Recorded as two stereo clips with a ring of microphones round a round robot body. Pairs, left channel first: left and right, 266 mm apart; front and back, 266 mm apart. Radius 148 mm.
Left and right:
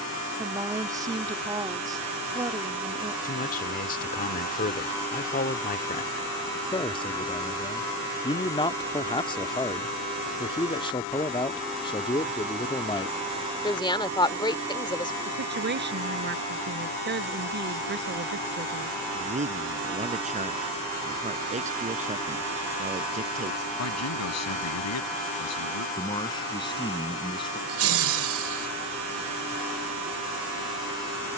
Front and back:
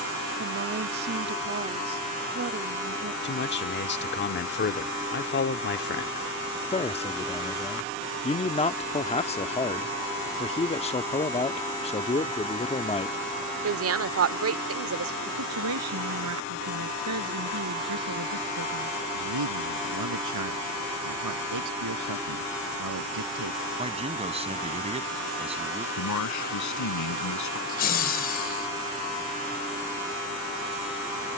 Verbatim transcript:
The mind seemed to pause, fluttering in it. Too much annoyance to comment further. I followed my friend. Fair, said Gouvernail. You need not pull half so hard, for he that shall pull it out shall do it with little might. Tiziano thought great things of us. The situation, remarked the Phoenix, does indeed bristle with difficulties. Believe me, beloved Charlie, my heart aches for your suffering, while it dictates. By jingo, said the idiot, as he worked the marsh was steaming in the sweat.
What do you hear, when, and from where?
0.4 s a woman speaking: 160° right
3.2 s a man speaking: 35° left
6.7 s a man speaking: 40° left
13.6 s a woman speaking: 160° left
15.3 s a woman speaking: 140° right
19.1 s a man speaking: 155° right
23.8 s a man speaking: 115° left
26.0 s a man speaking: 15° left
27.7 s laughter: 55° right